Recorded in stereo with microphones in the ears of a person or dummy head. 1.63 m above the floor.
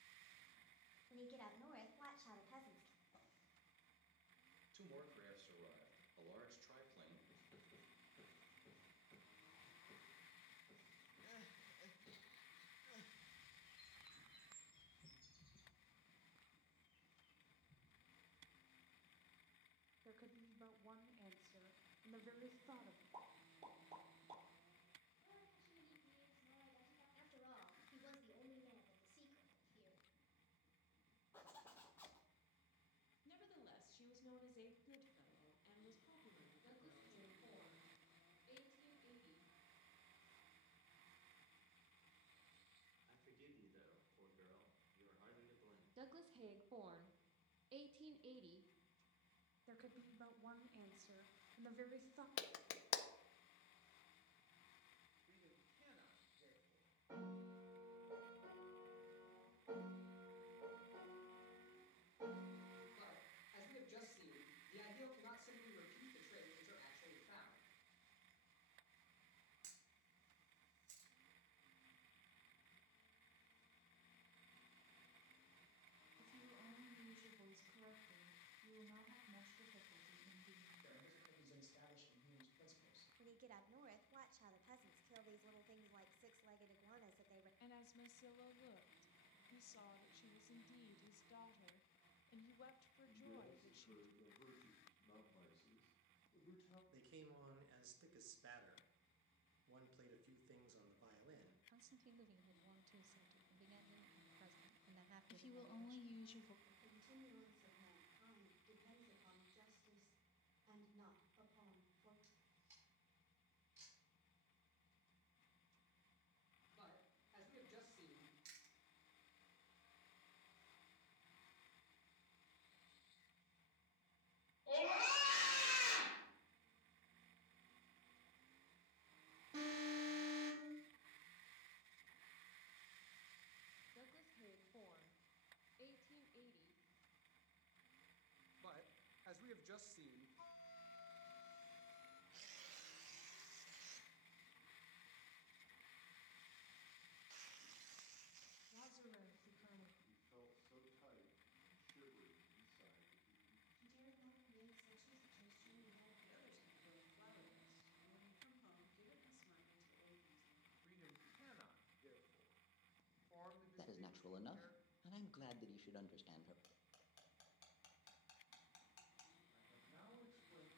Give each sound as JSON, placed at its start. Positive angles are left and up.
{"t": 1.1, "sound": "a woman speaking", "side_deg": 10, "distance_m": 1.2}
{"t": 3.0, "sound": "a drawer", "side_deg": 35, "distance_m": 1.6}
{"t": 4.7, "sound": "a man speaking", "side_deg": -60, "distance_m": 1.4}
{"t": 7.3, "sound": "writing", "side_deg": 25, "distance_m": 5.5}
{"t": 11.2, "sound": "crying", "side_deg": 35, "distance_m": 0.6}
{"t": 13.2, "sound": "a bird", "side_deg": 25, "distance_m": 1.2}
{"t": 20.1, "sound": "a woman speaking", "side_deg": -20, "distance_m": 0.6}
{"t": 23.1, "sound": "a pop", "side_deg": -25, "distance_m": 3.5}
{"t": 25.2, "sound": "a woman speaking", "side_deg": 35, "distance_m": 2.0}
{"t": 27.1, "sound": "a woman speaking", "side_deg": 40, "distance_m": 2.0}
{"t": 31.3, "sound": "a zipper", "side_deg": 15, "distance_m": 0.8}
{"t": 33.2, "sound": "a woman speaking", "side_deg": 55, "distance_m": 1.1}
{"t": 36.6, "sound": "a woman speaking", "side_deg": 50, "distance_m": 3.0}
{"t": 43.1, "sound": "a man speaking", "side_deg": -50, "distance_m": 2.5}
{"t": 46.0, "sound": "a woman speaking", "side_deg": -30, "distance_m": 0.6}
{"t": 49.7, "sound": "a woman speaking", "side_deg": -60, "distance_m": 0.8}
{"t": 52.4, "sound": "a clap", "side_deg": 70, "distance_m": 0.5}
{"t": 55.3, "sound": "a man speaking", "side_deg": -40, "distance_m": 1.7}
{"t": 57.1, "sound": "a piano", "side_deg": -20, "distance_m": 3.5}
{"t": 63.0, "sound": "a man speaking", "side_deg": 40, "distance_m": 3.0}
{"t": 69.6, "sound": "a camera shutter", "side_deg": -45, "distance_m": 0.9}
{"t": 76.2, "sound": "a woman speaking", "side_deg": -30, "distance_m": 1.6}
{"t": 80.8, "sound": "a man speaking", "side_deg": 50, "distance_m": 5.0}
{"t": 83.2, "sound": "a woman speaking", "side_deg": -50, "distance_m": 0.6}
{"t": 87.6, "sound": "a woman speaking", "side_deg": 60, "distance_m": 0.6}
{"t": 93.1, "sound": "a man speaking", "side_deg": 35, "distance_m": 1.3}
{"t": 96.9, "sound": "a man speaking", "side_deg": -70, "distance_m": 1.2}
{"t": 101.7, "sound": "a woman speaking", "side_deg": -40, "distance_m": 0.5}
{"t": 105.3, "sound": "a woman speaking", "side_deg": 35, "distance_m": 0.6}
{"t": 106.7, "sound": "a woman speaking", "side_deg": -25, "distance_m": 3.0}
{"t": 112.2, "sound": "a camera shutter", "side_deg": -15, "distance_m": 5.0}
{"t": 116.8, "sound": "a man speaking", "side_deg": 0, "distance_m": 4.0}
{"t": 118.5, "sound": "chewing", "side_deg": -55, "distance_m": 1.3}
{"t": 124.7, "sound": "a scream", "side_deg": 65, "distance_m": 4.0}
{"t": 129.5, "sound": "an alarm", "side_deg": -25, "distance_m": 3.0}
{"t": 133.9, "sound": "a woman speaking", "side_deg": 20, "distance_m": 0.8}
{"t": 138.6, "sound": "a man speaking", "side_deg": -70, "distance_m": 0.6}
{"t": 140.4, "sound": "a flute", "side_deg": 65, "distance_m": 0.6}
{"t": 142.3, "sound": "tearing paper", "side_deg": -40, "distance_m": 0.7}
{"t": 148.7, "sound": "a woman speaking", "side_deg": 55, "distance_m": 1.2}
{"t": 150.1, "sound": "a man speaking", "side_deg": 15, "distance_m": 3.0}
{"t": 153.8, "sound": "a woman speaking", "side_deg": 65, "distance_m": 5.0}
{"t": 156.2, "sound": "a woman speaking", "side_deg": 70, "distance_m": 2.0}
{"t": 160.8, "sound": "a man speaking", "side_deg": 5, "distance_m": 1.1}
{"t": 163.8, "sound": "a man speaking", "side_deg": 35, "distance_m": 0.5}
{"t": 166.6, "sound": "cutlery clinking", "side_deg": 60, "distance_m": 1.4}
{"t": 169.5, "sound": "a man speaking", "side_deg": -20, "distance_m": 3.5}